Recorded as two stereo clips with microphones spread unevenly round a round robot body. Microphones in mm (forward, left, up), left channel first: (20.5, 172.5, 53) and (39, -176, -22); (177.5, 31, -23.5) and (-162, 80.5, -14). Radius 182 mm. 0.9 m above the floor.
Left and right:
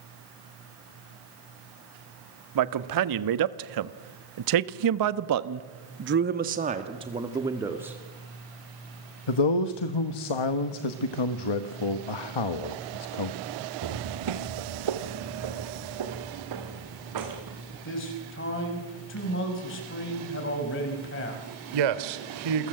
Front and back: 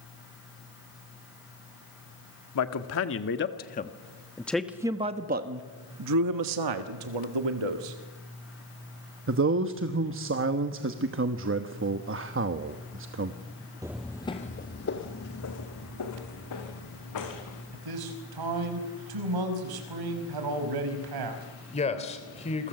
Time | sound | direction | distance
2.5 | a man speaking | 60° right | 1.8 m
9.3 | a man speaking | 120° left | 1.3 m
13.8 | footsteps | 110° right | 1.5 m
17.7 | a man speaking | 155° left | 5 m
21.7 | a man speaking | 80° right | 3 m